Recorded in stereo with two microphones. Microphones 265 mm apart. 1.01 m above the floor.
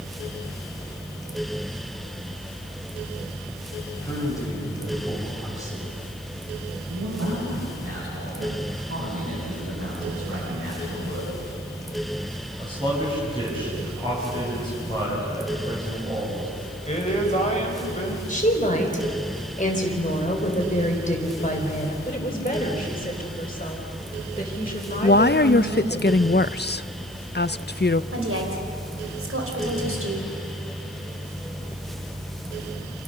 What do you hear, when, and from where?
4.0 s a man speaking: 15° left (ahead or behind), 7.5 m
6.9 s a man speaking: 65° right (ahead or behind), 8 m
12.6 s a man speaking: 15° right (ahead or behind), 6 m
16.9 s a man speaking: 25° left (ahead or behind), 4.5 m
18.3 s a woman speaking: 30° left (ahead or behind), 4 m
22.1 s a woman speaking: 20° left (ahead or behind), 4 m
25.0 s a woman speaking: 40° left (ahead or behind), 0.5 m
28.1 s a woman speaking: 55° right (ahead or behind), 4 m